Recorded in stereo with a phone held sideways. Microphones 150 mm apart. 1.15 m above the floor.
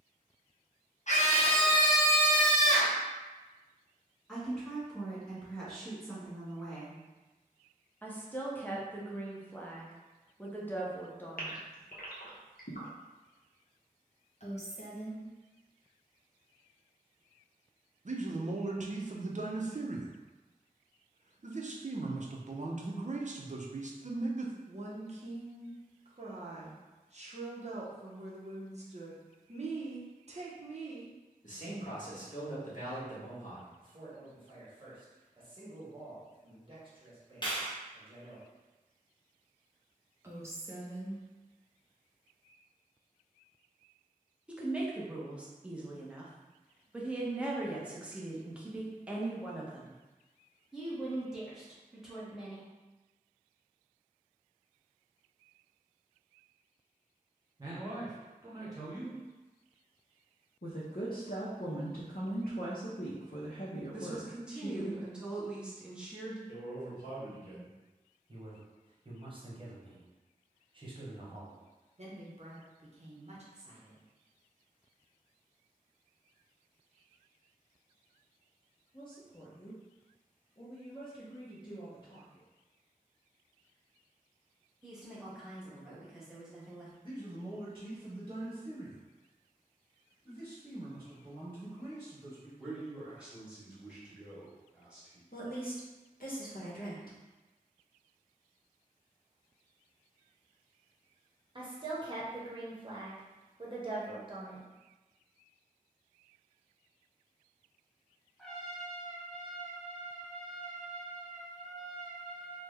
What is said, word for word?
I can try for it and perhaps shoot something on the way. I still kept the green flag with the dove worked on it. oh seven. These are the molar teeth of the Dinotherium. This femur must have belonged to the greatest of those beasts, the Megath. One keen cry shrilled out from where the women stood. Me! Take me! The same process filled up the valley of the Mohawk. Before it opened fire first, a single wall from dexterous blades of General. oh seven. He could make the rules easily enough, but he had never yet succeeded in keeping any one of them. You wouldn't darest, retorted Manny. Man alive, don't I tell you? With a good stout woman to come in twice a week for the heavier this work. This was continued until at least in sheer... They were overclouded again. You were... You must think everything. She stood in the hall. Then Big Brother became much excited. We'll support you. Only you must agree to do all the talking. He used to make all kinds of row because there was nothing left. These are the molar teeth of the Dinotherium. This femur must have belonged to the greatest of those people. Where do your excellencies wish to go? Asked he. Well, at least this is what I dreamt. I still kept the green flag with the dove worked on it.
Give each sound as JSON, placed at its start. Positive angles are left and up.
{"t": 1.1, "sound": "a scream", "side_deg": 50, "distance_m": 0.9}
{"t": 4.3, "sound": "a woman speaking", "side_deg": 0, "distance_m": 1.6}
{"t": 8.0, "sound": "a woman speaking", "side_deg": 10, "distance_m": 0.7}
{"t": 11.4, "sound": "a gasp", "side_deg": 85, "distance_m": 0.7}
{"t": 14.4, "sound": "a woman speaking", "side_deg": 50, "distance_m": 0.9}
{"t": 18.1, "sound": "a man speaking", "side_deg": -55, "distance_m": 0.5}
{"t": 24.7, "sound": "a woman speaking", "side_deg": -50, "distance_m": 0.7}
{"t": 31.4, "sound": "a man speaking", "side_deg": 55, "distance_m": 1.2}
{"t": 33.8, "sound": "a man speaking", "side_deg": -35, "distance_m": 1.4}
{"t": 37.4, "sound": "a clap", "side_deg": 35, "distance_m": 0.9}
{"t": 40.2, "sound": "a woman speaking", "side_deg": -20, "distance_m": 0.6}
{"t": 44.5, "sound": "a woman speaking", "side_deg": -5, "distance_m": 0.7}
{"t": 50.7, "sound": "a woman speaking", "side_deg": -5, "distance_m": 0.8}
{"t": 57.6, "sound": "a man speaking", "side_deg": -25, "distance_m": 0.8}
{"t": 60.6, "sound": "a woman speaking", "side_deg": 80, "distance_m": 0.6}
{"t": 63.9, "sound": "a woman speaking", "side_deg": -5, "distance_m": 0.8}
{"t": 66.5, "sound": "a man speaking", "side_deg": 65, "distance_m": 1.3}
{"t": 68.3, "sound": "a man speaking", "side_deg": -35, "distance_m": 0.8}
{"t": 72.0, "sound": "a woman speaking", "side_deg": -45, "distance_m": 0.6}
{"t": 78.9, "sound": "a woman speaking", "side_deg": 30, "distance_m": 0.8}
{"t": 84.8, "sound": "a woman speaking", "side_deg": -5, "distance_m": 1.1}
{"t": 87.0, "sound": "a man speaking", "side_deg": -30, "distance_m": 1.4}
{"t": 92.6, "sound": "a man speaking", "side_deg": -5, "distance_m": 1.3}
{"t": 95.3, "sound": "a woman speaking", "side_deg": 75, "distance_m": 0.9}
{"t": 101.5, "sound": "a woman speaking", "side_deg": -35, "distance_m": 0.8}
{"t": 108.4, "sound": "a trumpet", "side_deg": 5, "distance_m": 0.7}